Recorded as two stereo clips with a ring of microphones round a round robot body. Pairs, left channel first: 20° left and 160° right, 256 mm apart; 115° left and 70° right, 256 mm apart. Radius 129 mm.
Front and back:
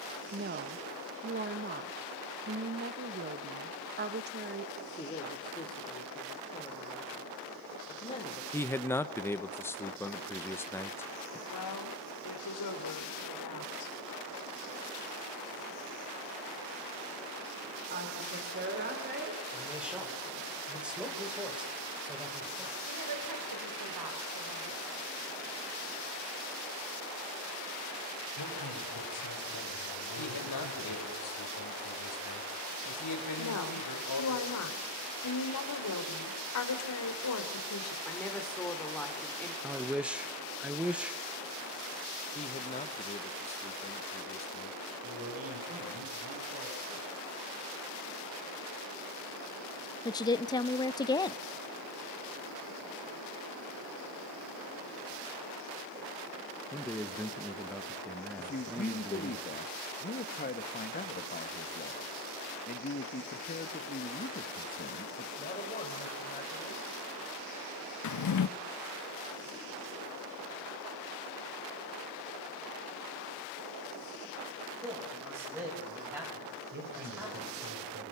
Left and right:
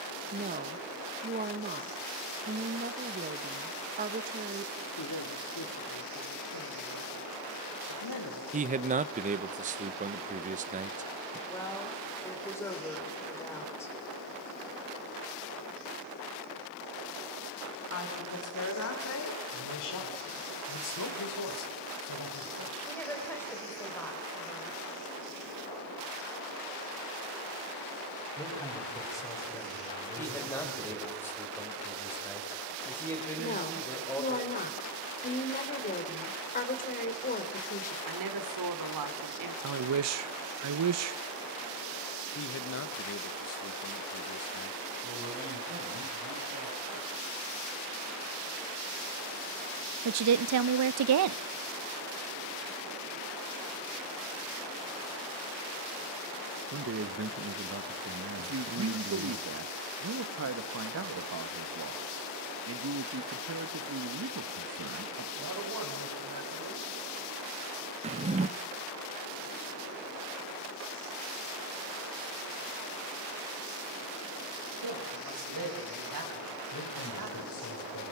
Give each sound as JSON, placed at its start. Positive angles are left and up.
{"t": 0.3, "sound": "a woman speaking", "azimuth_deg": -115, "distance_m": 1.2}
{"t": 4.9, "sound": "a man speaking", "azimuth_deg": 95, "distance_m": 2.0}
{"t": 8.5, "sound": "a man speaking", "azimuth_deg": -50, "distance_m": 0.7}
{"t": 11.5, "sound": "a woman speaking", "azimuth_deg": 30, "distance_m": 3.5}
{"t": 17.9, "sound": "a woman speaking", "azimuth_deg": 150, "distance_m": 3.5}
{"t": 19.5, "sound": "a man speaking", "azimuth_deg": 115, "distance_m": 4.0}
{"t": 22.9, "sound": "a woman speaking", "azimuth_deg": -165, "distance_m": 3.5}
{"t": 28.4, "sound": "a man speaking", "azimuth_deg": 35, "distance_m": 6.0}
{"t": 30.2, "sound": "a man speaking", "azimuth_deg": 30, "distance_m": 4.5}
{"t": 33.4, "sound": "a woman speaking", "azimuth_deg": 55, "distance_m": 2.5}
{"t": 38.0, "sound": "a woman speaking", "azimuth_deg": -60, "distance_m": 2.5}
{"t": 39.6, "sound": "a man speaking", "azimuth_deg": -70, "distance_m": 0.6}
{"t": 42.4, "sound": "a man speaking", "azimuth_deg": 85, "distance_m": 0.8}
{"t": 45.0, "sound": "a man speaking", "azimuth_deg": -125, "distance_m": 8.5}
{"t": 50.0, "sound": "a woman speaking", "azimuth_deg": -50, "distance_m": 0.5}
{"t": 56.7, "sound": "a man speaking", "azimuth_deg": -60, "distance_m": 0.9}
{"t": 58.4, "sound": "a man speaking", "azimuth_deg": -35, "distance_m": 1.1}
{"t": 65.4, "sound": "a man speaking", "azimuth_deg": -40, "distance_m": 5.5}
{"t": 68.0, "sound": "a drawer", "azimuth_deg": 0, "distance_m": 0.5}
{"t": 74.8, "sound": "a man speaking", "azimuth_deg": -75, "distance_m": 6.5}
{"t": 76.7, "sound": "a man speaking", "azimuth_deg": 150, "distance_m": 4.0}